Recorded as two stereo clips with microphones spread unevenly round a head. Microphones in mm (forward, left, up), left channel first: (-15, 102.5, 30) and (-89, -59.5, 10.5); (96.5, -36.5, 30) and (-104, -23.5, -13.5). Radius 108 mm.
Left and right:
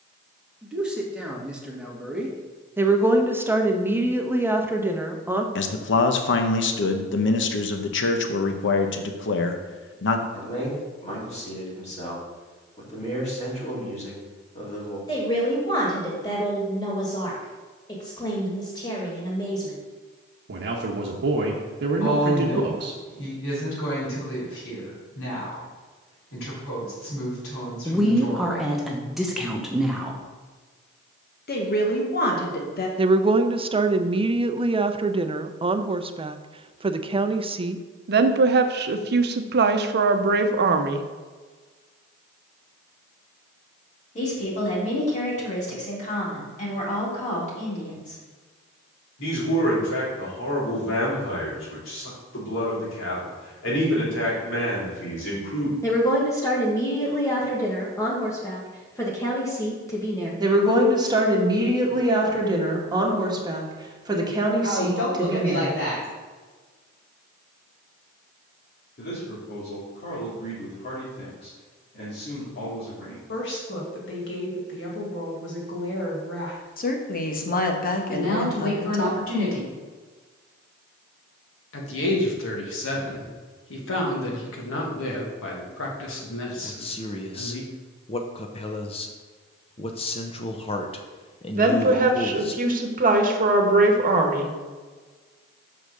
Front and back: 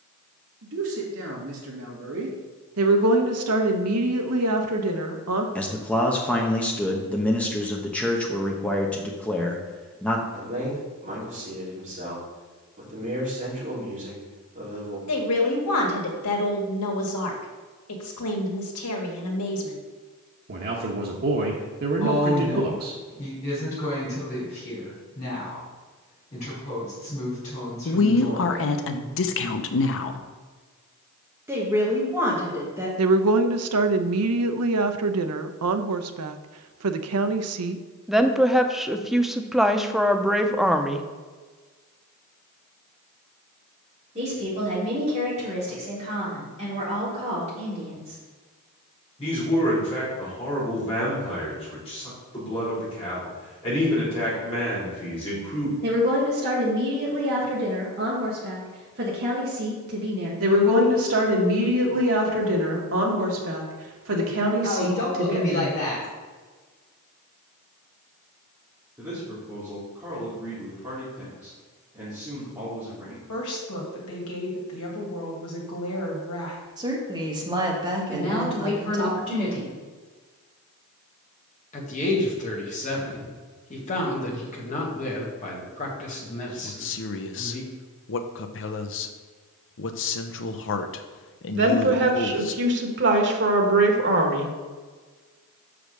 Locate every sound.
0.6 s a man speaking: 160° left, 2.5 m
2.8 s a woman speaking: 165° left, 1.1 m
5.5 s a man speaking: 80° left, 0.8 m
10.3 s a man speaking: 120° left, 3.5 m
15.1 s a woman speaking: 10° right, 1.8 m
20.5 s a man speaking: 140° right, 1.0 m
22.0 s a woman speaking: 60° left, 4 m
27.9 s a woman speaking: 30° right, 0.9 m
31.5 s a woman speaking: 100° left, 1.2 m
33.0 s a woman speaking: 175° right, 0.7 m
38.1 s a woman speaking: 100° right, 0.7 m
44.1 s a woman speaking: 115° left, 4 m
49.2 s a man speaking: 65° left, 4 m
55.8 s a woman speaking: 140° left, 1.6 m
60.4 s a woman speaking: straight behind, 2 m
64.6 s a man speaking: 45° left, 2.5 m
69.0 s a man speaking: 95° left, 3 m
73.3 s a woman speaking: 30° left, 2 m
76.8 s a woman speaking: 105° left, 1.5 m
78.1 s a woman speaking: 65° left, 3.5 m
81.7 s a man speaking: 60° left, 1.8 m
86.6 s a man speaking: 10° left, 0.8 m
91.5 s a woman speaking: 155° right, 1.4 m